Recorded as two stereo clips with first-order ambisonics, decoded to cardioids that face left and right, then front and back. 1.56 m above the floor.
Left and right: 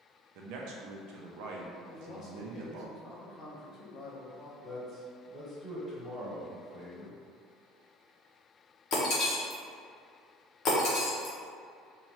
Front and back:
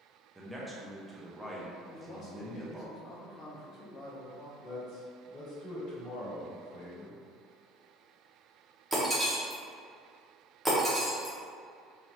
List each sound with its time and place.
0.3 s a man speaking: 95° right, 0.5 m
1.9 s a man speaking: 45° left, 0.8 m
4.6 s a man speaking: 20° right, 1.3 m
8.9 s breaking glass: 100° left, 0.7 m